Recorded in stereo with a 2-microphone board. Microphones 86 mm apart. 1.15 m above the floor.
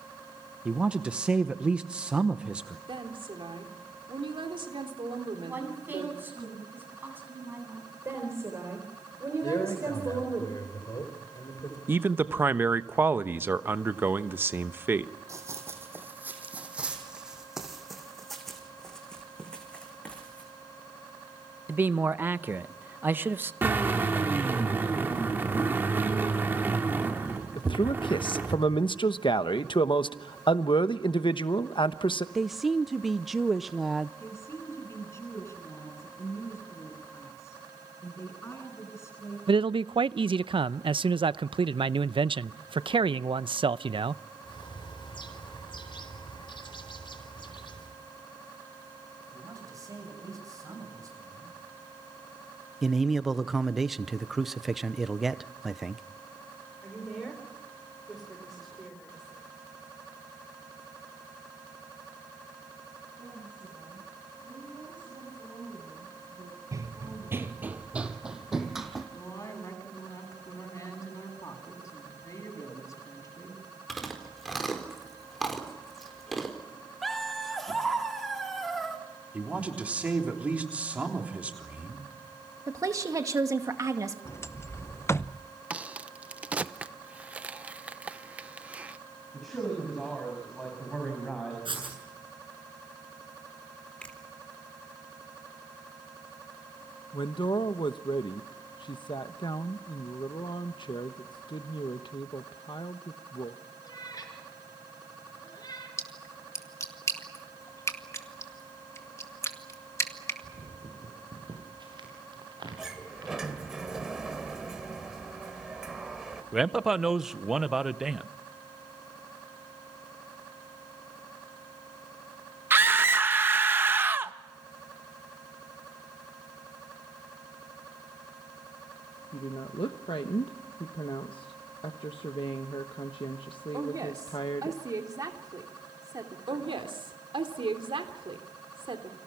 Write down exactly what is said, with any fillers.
He wanted to save at least some of history. Then, said I, when you led us against the lumbermen... One fatal swoon is costing my life. Then, said I, when you led us against the lumbermen... Even the primary qualities are undergoing the same fate. To be more accurate, I should have... Threw a kiss from a minstrel's gallery to a most unworthy individual and person. They seem to be Jewish, lad. They seem to be Jewish lads at the Newsboard House, and they eyed the display. But it'll be quite easy to come as soon as I've completed my new invention for carrying oneself, you know. In amiable accommodation to the crucifixion it'll get, I think. He wanted to save at least some of his dream. The place she had chosen for Agnes. But surely his aura was like the whirring ride. When Dora was ready, she sat down in the little armchair that stood near a table piled with wool. Grandpapa knows one about a dam. You do not look frightened, he pronounced, after surveying her conscientiously oh, with yes, his tired... I see exactly, said the... Oh, yes, I see exactly, said the...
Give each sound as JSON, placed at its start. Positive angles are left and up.
{"t": 0.7, "sound": "a woman speaking", "side_deg": -10, "distance_m": 0.9}
{"t": 2.9, "sound": "a woman speaking", "side_deg": -85, "distance_m": 4.0}
{"t": 5.5, "sound": "a woman speaking", "side_deg": -20, "distance_m": 8.0}
{"t": 8.1, "sound": "a woman speaking", "side_deg": -30, "distance_m": 4.0}
{"t": 9.4, "sound": "a man speaking", "side_deg": 45, "distance_m": 5.5}
{"t": 11.9, "sound": "a man speaking", "side_deg": -25, "distance_m": 0.9}
{"t": 15.3, "sound": "running footsteps", "side_deg": -35, "distance_m": 3.5}
{"t": 21.7, "sound": "a man speaking", "side_deg": -25, "distance_m": 0.8}
{"t": 23.6, "sound": "a drill", "side_deg": -25, "distance_m": 2.5}
{"t": 27.6, "sound": "a man speaking", "side_deg": 70, "distance_m": 1.1}
{"t": 32.4, "sound": "a woman speaking", "side_deg": 0, "distance_m": 0.5}
{"t": 34.2, "sound": "a woman speaking", "side_deg": 30, "distance_m": 10.0}
{"t": 39.5, "sound": "a man speaking", "side_deg": -80, "distance_m": 0.6}
{"t": 44.4, "sound": "a bird", "side_deg": 70, "distance_m": 4.5}
{"t": 49.3, "sound": "a woman speaking", "side_deg": -40, "distance_m": 8.0}
{"t": 52.8, "sound": "a man speaking", "side_deg": 0, "distance_m": 0.7}
{"t": 56.8, "sound": "a woman speaking", "side_deg": 0, "distance_m": 5.0}
{"t": 63.2, "sound": "a woman speaking", "side_deg": -60, "distance_m": 9.5}
{"t": 66.7, "sound": "running footsteps", "side_deg": -40, "distance_m": 1.4}
{"t": 69.1, "sound": "a woman speaking", "side_deg": 35, "distance_m": 9.5}
{"t": 73.9, "sound": "chewing", "side_deg": 0, "distance_m": 4.5}
{"t": 77.0, "sound": "laughter", "side_deg": 5, "distance_m": 3.0}
{"t": 79.3, "sound": "a woman speaking", "side_deg": -15, "distance_m": 3.5}
{"t": 82.7, "sound": "a woman speaking", "side_deg": -40, "distance_m": 2.0}
{"t": 84.2, "sound": "a sliding door", "side_deg": 30, "distance_m": 0.6}
{"t": 85.7, "sound": "a crack", "side_deg": -15, "distance_m": 0.8}
{"t": 89.3, "sound": "a man speaking", "side_deg": 0, "distance_m": 6.5}
{"t": 91.7, "sound": "writing", "side_deg": -75, "distance_m": 8.0}
{"t": 94.0, "sound": "a finger snap", "side_deg": 10, "distance_m": 4.0}
{"t": 97.1, "sound": "a man speaking", "side_deg": 65, "distance_m": 1.2}
{"t": 103.8, "sound": "a cat meowing", "side_deg": 45, "distance_m": 5.5}
{"t": 106.0, "sound": "a splash", "side_deg": 35, "distance_m": 2.0}
{"t": 110.4, "sound": "footsteps", "side_deg": -70, "distance_m": 5.5}
{"t": 112.8, "sound": "a sliding door", "side_deg": -5, "distance_m": 2.5}
{"t": 116.5, "sound": "a man speaking", "side_deg": -5, "distance_m": 0.7}
{"t": 122.7, "sound": "a scream", "side_deg": -25, "distance_m": 1.2}
{"t": 129.3, "sound": "a woman speaking", "side_deg": 80, "distance_m": 1.1}
{"t": 133.7, "sound": "a woman speaking", "side_deg": -45, "distance_m": 3.0}
{"t": 136.5, "sound": "a woman speaking", "side_deg": -85, "distance_m": 3.0}